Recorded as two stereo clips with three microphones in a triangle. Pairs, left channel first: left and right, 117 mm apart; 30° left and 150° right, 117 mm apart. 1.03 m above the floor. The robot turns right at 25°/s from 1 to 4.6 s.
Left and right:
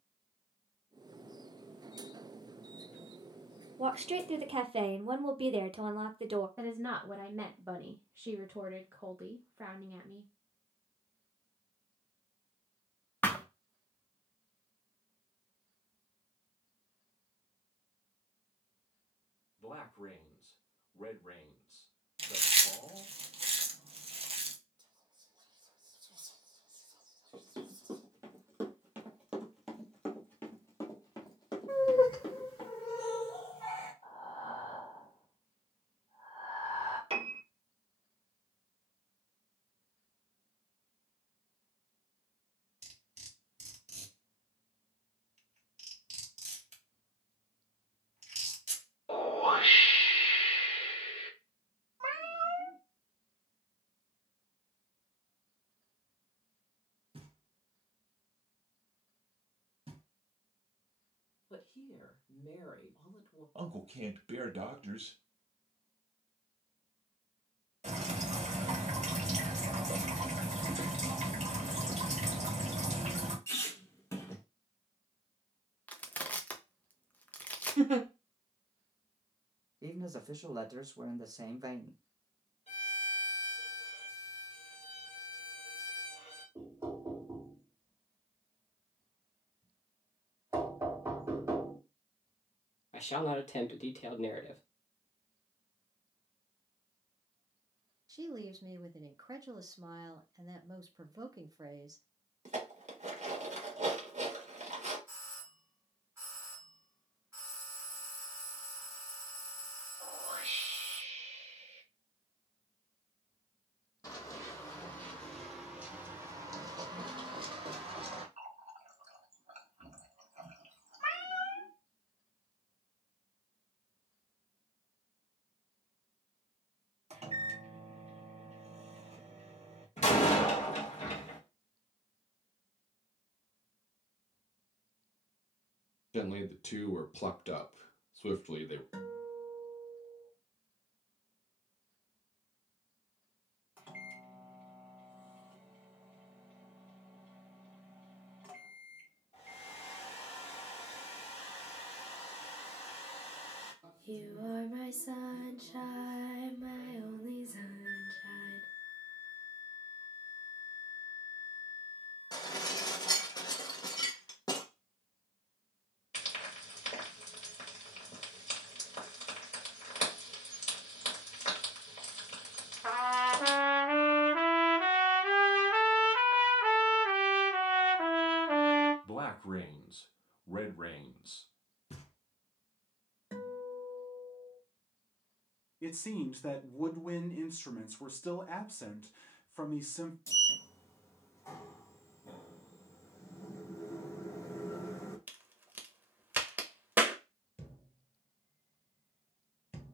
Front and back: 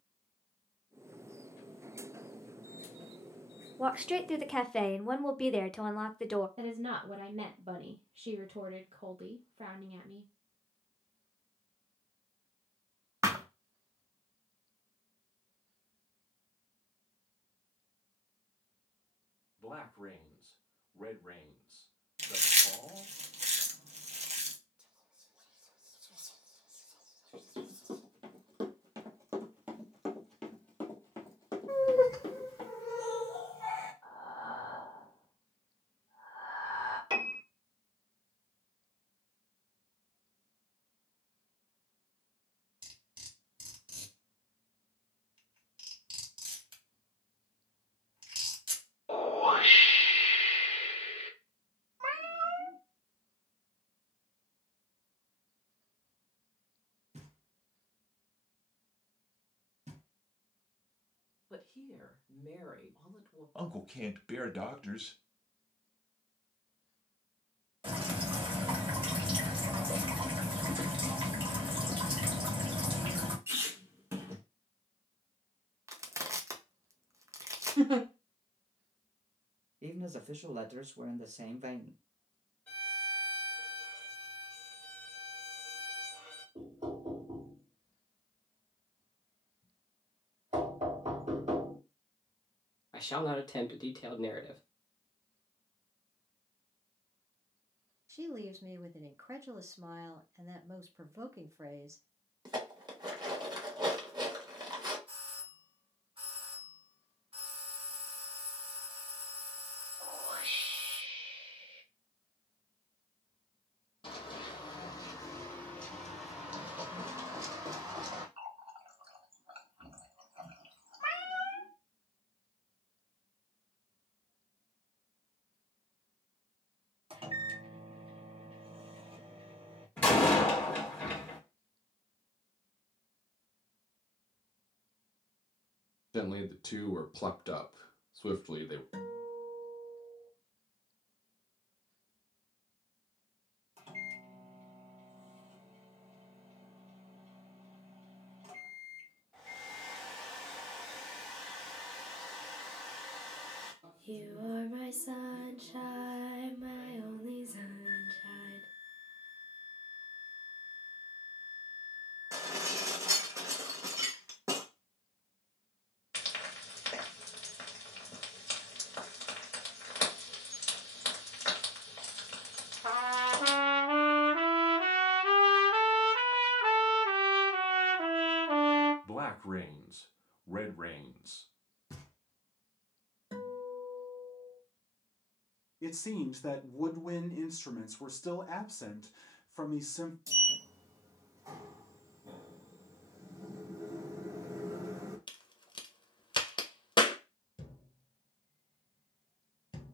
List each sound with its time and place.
3.8 s a woman speaking: 75° right, 0.5 m; by 6.5 s 55° right, 0.5 m
6.6 s a woman speaking: 160° right, 0.6 m
13.2 s a thud: 160° left, 0.6 m
19.6 s a man speaking: 105° left, 1.4 m
22.2 s chewing: 130° right, 0.6 m
24.8 s whispering: 70° right, 0.8 m
27.3 s running footsteps: 135° right, 1.7 m; by 32.7 s 60° left, 1.7 m
31.7 s laughter: 75° left, 0.8 m
34.0 s breathing: 90° left, 1.6 m
37.1 s a piano: 110° right, 0.9 m
42.8 s cutlery clinking: 100° right, 1.2 m
49.1 s a whoosh: 55° left, 0.6 m
52.0 s a cat meowing: 125° right, 0.8 m
57.1 s knocking: 130° right, 0.9 m
61.5 s a woman speaking: 115° left, 1.4 m
63.5 s a man speaking: 65° right, 0.8 m
67.8 s dripping: 105° right, 1.4 m
73.5 s a squeak: 150° left, 1.3 m
75.9 s crushing: 160° left, 0.5 m
77.8 s a giggle: 105° right, 0.6 m
79.8 s a man speaking: 150° right, 0.8 m
82.7 s a violin: 105° left, 1.9 m
86.5 s knocking: 155° right, 1.8 m
92.9 s a man speaking: 85° left, 1.1 m
98.1 s a woman speaking: 110° right, 0.6 m
102.5 s dishes clattering: 95° right, 1.0 m
105.1 s a doorbell: 150° right, 1.6 m
110.0 s a whoosh: 110° right, 0.7 m
114.0 s running footsteps: 45° left, 1.4 m; by 118.3 s 105° right, 1.7 m
118.4 s a running tap: 110° right, 1.0 m
121.0 s a cat meowing: 75° left, 1.5 m
127.1 s a microwave: 110° right, 0.7 m
130.0 s a door slam: 105° left, 1.5 m
136.1 s a man speaking: 80° left, 0.7 m
138.9 s a guitar: 155° right, 1.2 m
143.8 s a microwave: 165° right, 1.1 m
149.3 s a hair dryer: 115° left, 1.0 m
153.8 s singing: 150° right, 1.2 m
157.8 s a flute: 25° left, 0.7 m
162.3 s dishes clattering: 145° left, 0.7 m
166.1 s frying: 95° left, 1.7 m
172.8 s a trumpet: 165° right, 0.7 m
179.0 s a man speaking: 85° left, 0.7 m
181.9 s knocking: 90° left, 0.8 m
183.3 s a guitar: 155° right, 1.0 m
185.8 s a man speaking: 35° left, 0.7 m
190.3 s a sliding door: 155° left, 0.8 m
195.3 s a crack: 15° right, 0.6 m
197.6 s a thud: 30° left, 1.2 m